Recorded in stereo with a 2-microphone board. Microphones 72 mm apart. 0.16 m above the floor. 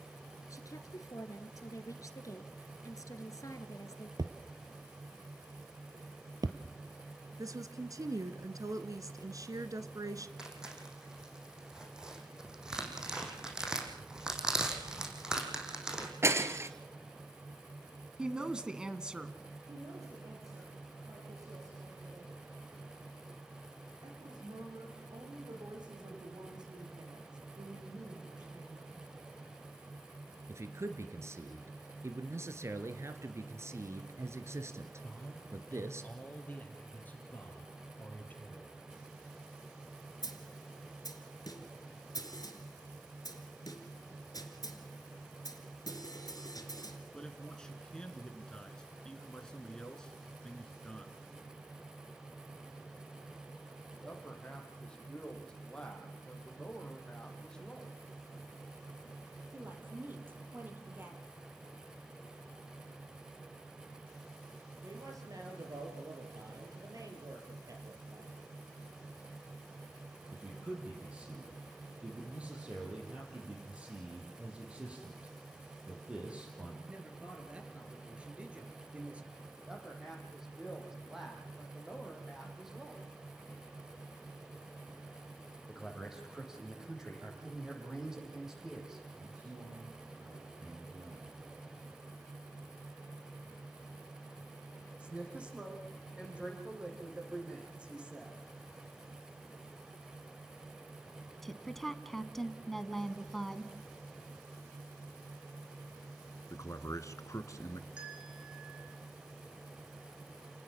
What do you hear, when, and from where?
0.5 s a woman speaking: 50° left (ahead or behind), 2 m
4.2 s hammering: 70° right (ahead or behind), 1.5 m
7.4 s a woman speaking: 55° right (ahead or behind), 1.8 m
10.4 s tearing paper: 10° right (ahead or behind), 4.5 m
16.2 s breaking glass: 35° right (ahead or behind), 1.7 m
18.2 s a woman speaking: 10° right (ahead or behind), 1.6 m
19.7 s a woman speaking: 50° right (ahead or behind), 8.5 m
24.0 s a woman speaking: 75° right (ahead or behind), 9 m
30.5 s a man speaking: 40° right (ahead or behind), 2.5 m
35.0 s a man speaking: 25° left (ahead or behind), 4.5 m
40.2 s a snare drum: 60° left (ahead or behind), 3 m
47.1 s a man speaking: 10° left (ahead or behind), 2.5 m
53.9 s a man speaking: 10° left (ahead or behind), 5.5 m
59.5 s a woman speaking: 30° right (ahead or behind), 4.5 m
64.8 s a man speaking: 55° right (ahead or behind), 4 m
70.3 s a man speaking: 15° right (ahead or behind), 5 m
76.9 s a man speaking: 15° right (ahead or behind), 3.5 m
79.6 s a man speaking: 5° right (ahead or behind), 6.5 m
85.7 s a man speaking: 5° right (ahead or behind), 8 m
89.2 s a man speaking: 65° right (ahead or behind), 8 m
95.0 s a woman speaking: 15° right (ahead or behind), 8.5 m
101.4 s a woman speaking: 5° left (ahead or behind), 1.1 m
106.5 s a man speaking: 45° left (ahead or behind), 2.0 m
108.0 s a bell: 15° right (ahead or behind), 6.5 m